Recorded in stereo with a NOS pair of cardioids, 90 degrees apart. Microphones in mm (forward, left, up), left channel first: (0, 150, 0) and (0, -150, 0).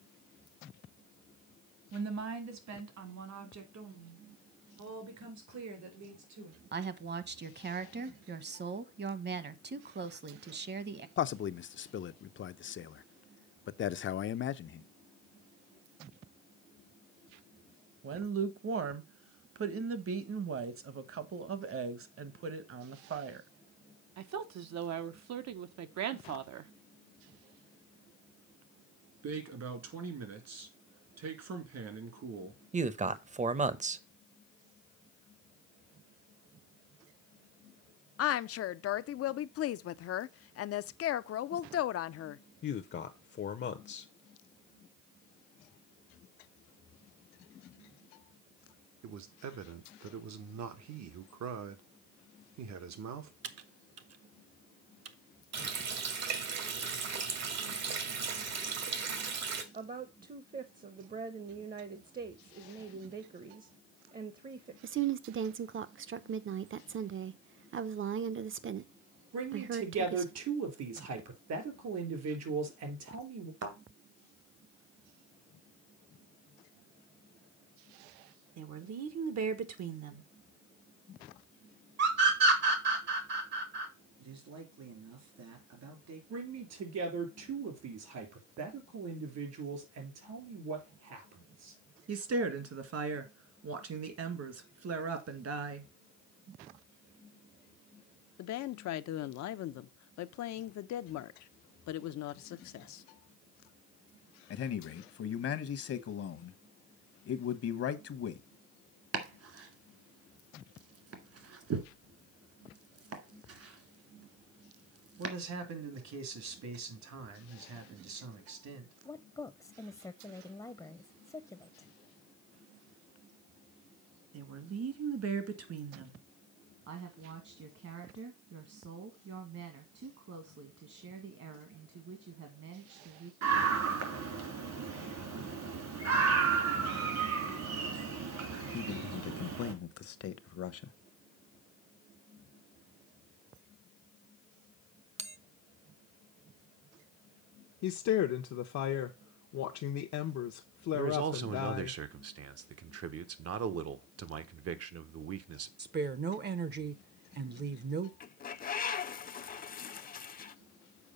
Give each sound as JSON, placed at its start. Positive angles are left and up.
{"t": 1.9, "sound": "a woman speaking", "azimuth_deg": -65, "distance_m": 1.9}
{"t": 6.7, "sound": "a woman speaking", "azimuth_deg": -35, "distance_m": 1.1}
{"t": 11.2, "sound": "a man speaking", "azimuth_deg": 45, "distance_m": 0.6}
{"t": 18.0, "sound": "a woman speaking", "azimuth_deg": -50, "distance_m": 1.3}
{"t": 24.2, "sound": "a woman speaking", "azimuth_deg": -70, "distance_m": 1.1}
{"t": 29.2, "sound": "a man speaking", "azimuth_deg": -65, "distance_m": 2.5}
{"t": 32.7, "sound": "a man speaking", "azimuth_deg": -25, "distance_m": 0.8}
{"t": 38.2, "sound": "a woman speaking", "azimuth_deg": 55, "distance_m": 0.6}
{"t": 42.6, "sound": "a man speaking", "azimuth_deg": 40, "distance_m": 0.7}
{"t": 49.0, "sound": "a man speaking", "azimuth_deg": -70, "distance_m": 1.3}
{"t": 53.4, "sound": "typing on a keyboard", "azimuth_deg": -60, "distance_m": 1.0}
{"t": 55.5, "sound": "a running tap", "azimuth_deg": -65, "distance_m": 1.7}
{"t": 59.7, "sound": "a woman speaking", "azimuth_deg": -30, "distance_m": 0.9}
{"t": 64.8, "sound": "a woman speaking", "azimuth_deg": -45, "distance_m": 0.8}
{"t": 69.3, "sound": "a man speaking", "azimuth_deg": -65, "distance_m": 3.0}
{"t": 73.6, "sound": "a thud", "azimuth_deg": -65, "distance_m": 2.5}
{"t": 78.6, "sound": "a woman speaking", "azimuth_deg": -65, "distance_m": 1.3}
{"t": 82.0, "sound": "a scream", "azimuth_deg": -70, "distance_m": 1.8}
{"t": 84.2, "sound": "a man speaking", "azimuth_deg": -70, "distance_m": 3.0}
{"t": 86.3, "sound": "a man speaking", "azimuth_deg": -70, "distance_m": 3.0}
{"t": 92.1, "sound": "a woman speaking", "azimuth_deg": -60, "distance_m": 2.0}
{"t": 98.4, "sound": "a woman speaking", "azimuth_deg": 70, "distance_m": 0.8}
{"t": 104.5, "sound": "a man speaking", "azimuth_deg": 55, "distance_m": 1.0}
{"t": 109.1, "sound": "chopping", "azimuth_deg": -55, "distance_m": 1.9}
{"t": 115.2, "sound": "a man speaking", "azimuth_deg": -70, "distance_m": 2.5}
{"t": 119.0, "sound": "a woman speaking", "azimuth_deg": 10, "distance_m": 0.7}
{"t": 124.3, "sound": "a woman speaking", "azimuth_deg": -60, "distance_m": 2.0}
{"t": 126.9, "sound": "a woman speaking", "azimuth_deg": -55, "distance_m": 1.7}
{"t": 133.4, "sound": "a scream", "azimuth_deg": -70, "distance_m": 3.5}
{"t": 138.7, "sound": "a man speaking", "azimuth_deg": 55, "distance_m": 1.0}
{"t": 145.2, "sound": "a bell", "azimuth_deg": -25, "distance_m": 0.7}
{"t": 147.8, "sound": "a woman speaking", "azimuth_deg": 65, "distance_m": 0.9}
{"t": 150.9, "sound": "a man speaking", "azimuth_deg": -55, "distance_m": 1.0}
{"t": 155.8, "sound": "a woman speaking", "azimuth_deg": -35, "distance_m": 0.9}
{"t": 158.2, "sound": "a bird", "azimuth_deg": 30, "distance_m": 0.6}